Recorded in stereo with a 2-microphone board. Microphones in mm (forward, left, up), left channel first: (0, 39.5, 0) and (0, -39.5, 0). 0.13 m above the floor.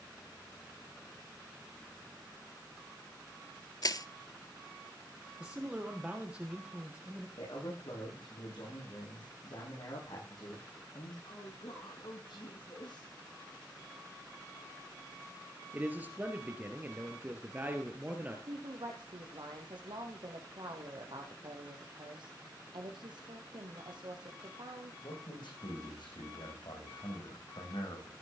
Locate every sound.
3.8 s crushing: 55° left (ahead or behind), 0.8 m
5.4 s a man speaking: 15° right (ahead or behind), 4 m
7.4 s a man speaking: 70° left (ahead or behind), 8 m
11.3 s a woman speaking: 75° left (ahead or behind), 8 m
15.7 s a man speaking: 20° right (ahead or behind), 2.0 m
18.5 s a woman speaking: 75° right (ahead or behind), 4 m
25.0 s a man speaking: 80° left, 7.5 m